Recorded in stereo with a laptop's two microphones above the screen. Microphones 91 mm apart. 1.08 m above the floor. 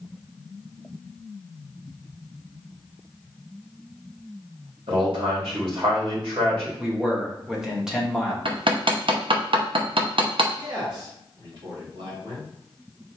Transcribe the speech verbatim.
At all times, she was highly tragic. We were within ten miles. Yes, retorted Gladwin.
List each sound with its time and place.
4.9 s a man speaking: 85° right, 2.5 m
6.8 s a man speaking: 5° right (ahead or behind), 1.0 m
8.4 s hammering: 70° right (ahead or behind), 0.6 m
10.5 s a man speaking: 65° right (ahead or behind), 2.5 m